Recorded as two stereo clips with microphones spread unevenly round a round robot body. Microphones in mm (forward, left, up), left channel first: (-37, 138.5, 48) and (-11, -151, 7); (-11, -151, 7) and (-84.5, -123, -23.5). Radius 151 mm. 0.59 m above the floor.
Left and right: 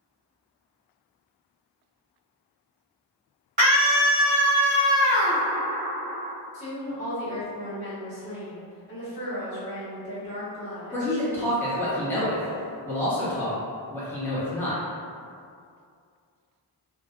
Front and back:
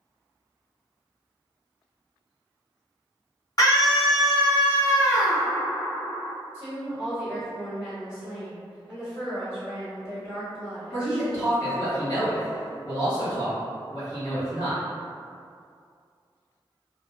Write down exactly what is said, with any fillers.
Soon all the earthborn men were slain, and the furrows ran with their dark blood For as he that surely as talketh the what he dawn. knoweth will also talk what he knoweth not,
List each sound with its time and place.
3.6 s a scream: 55° right, 1.3 m; by 5.4 s 60° left, 1.5 m
6.5 s a woman speaking: 60° left, 1.3 m
10.9 s a man speaking: 5° left, 0.6 m